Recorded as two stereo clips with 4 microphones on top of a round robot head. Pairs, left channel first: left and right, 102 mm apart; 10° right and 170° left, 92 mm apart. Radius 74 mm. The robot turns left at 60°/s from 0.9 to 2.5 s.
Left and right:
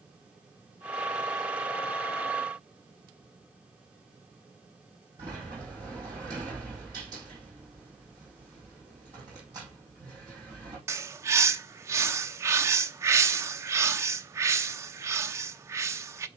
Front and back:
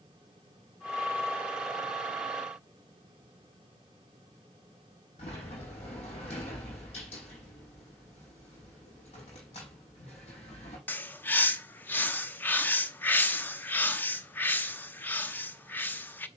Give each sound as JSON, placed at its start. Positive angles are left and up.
{"t": 5.2, "sound": "a sliding door", "azimuth_deg": -30, "distance_m": 5.0}
{"t": 10.9, "sound": "a bird", "azimuth_deg": -60, "distance_m": 0.7}